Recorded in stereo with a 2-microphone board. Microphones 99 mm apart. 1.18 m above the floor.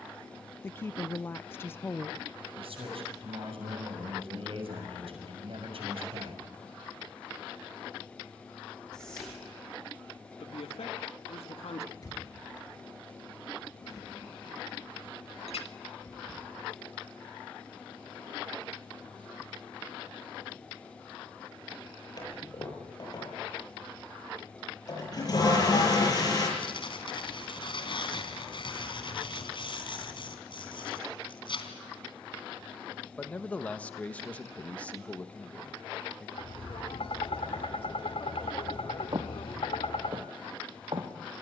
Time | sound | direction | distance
0.6 | a woman speaking | 25° left (ahead or behind) | 0.6 m
2.6 | a man speaking | 70° right (ahead or behind) | 6.5 m
8.9 | whispering | 10° left (ahead or behind) | 2 m
10.4 | a man speaking | 80° left | 2 m
11.9 | a squeak | 40° left (ahead or behind) | 6 m
15.5 | a clink | 85° left | 2.0 m
22.2 | a toilet flushing | 40° left (ahead or behind) | 8.5 m
26.6 | tearing paper | 55° left (ahead or behind) | 3 m
33.2 | a man speaking | 10° left (ahead or behind) | 1.3 m
36.4 | tapping | 70° left (ahead or behind) | 2.5 m
39.1 | footsteps | 50° right (ahead or behind) | 1.8 m